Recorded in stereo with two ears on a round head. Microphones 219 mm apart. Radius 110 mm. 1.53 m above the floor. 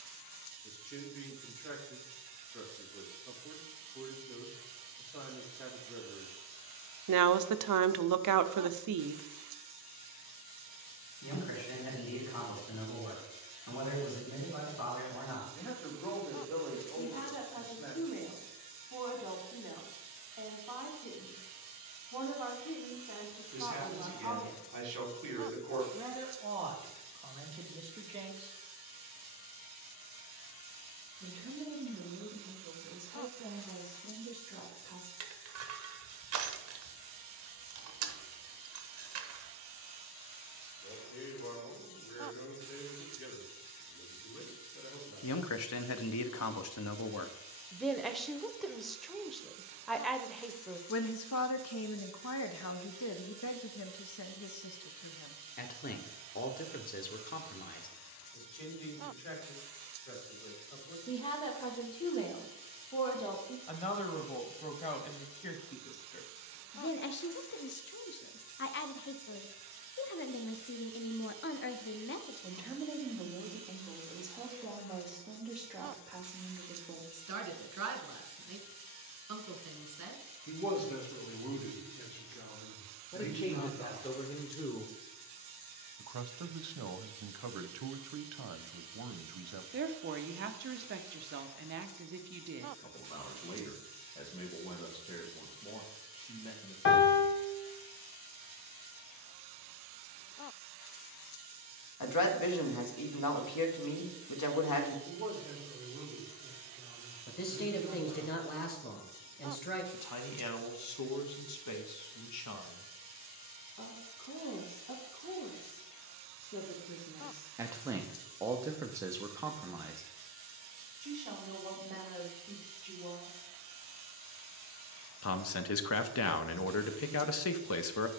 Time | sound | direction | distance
0.6 | a man speaking | 10° left (ahead or behind) | 3 m
7.1 | a woman speaking | 75° right (ahead or behind) | 0.6 m
11.2 | a man speaking | 60° left (ahead or behind) | 3 m
15.6 | a man speaking | 10° left (ahead or behind) | 3 m
17.0 | a woman speaking | 85° left | 3 m
23.5 | a man speaking | 50° right (ahead or behind) | 3.5 m
25.9 | a man speaking | 25° right (ahead or behind) | 1.7 m
31.2 | a woman speaking | 50° right (ahead or behind) | 4 m
35.2 | crushing | 60° right (ahead or behind) | 1.1 m
40.8 | a man speaking | 45° left (ahead or behind) | 3 m
45.2 | a man speaking | 60° left (ahead or behind) | 0.6 m
47.7 | a woman speaking | centre (ahead or behind) | 0.6 m
50.9 | a woman speaking | 60° left (ahead or behind) | 0.7 m
55.6 | a man speaking | 35° left (ahead or behind) | 0.8 m
58.3 | a man speaking | 50° left (ahead or behind) | 2.0 m
61.1 | a woman speaking | 20° left (ahead or behind) | 1.3 m
63.7 | a woman speaking | 25° left (ahead or behind) | 1.2 m
66.7 | a woman speaking | 45° left (ahead or behind) | 0.6 m
72.4 | a woman speaking | 5° right (ahead or behind) | 2.5 m
77.1 | a woman speaking | 65° right (ahead or behind) | 2 m
80.5 | a man speaking | 45° left (ahead or behind) | 2 m
83.1 | a man speaking | 20° left (ahead or behind) | 0.7 m
86.0 | a man speaking | 70° right (ahead or behind) | 0.8 m
89.7 | a woman speaking | 40° right (ahead or behind) | 0.8 m
92.8 | a man speaking | 20° left (ahead or behind) | 1.4 m
96.8 | a piano | 50° left (ahead or behind) | 1.4 m
102.0 | a man speaking | 80° left | 1.3 m
105.0 | a man speaking | 20° right (ahead or behind) | 3 m
107.3 | a man speaking | 40° left (ahead or behind) | 1.5 m
109.9 | a man speaking | 75° left (ahead or behind) | 1.1 m
113.8 | a woman speaking | 65° left (ahead or behind) | 1.8 m
117.6 | a man speaking | 10° right (ahead or behind) | 0.6 m
121.0 | a woman speaking | 30° right (ahead or behind) | 2.5 m
125.2 | a man speaking | 55° left (ahead or behind) | 0.6 m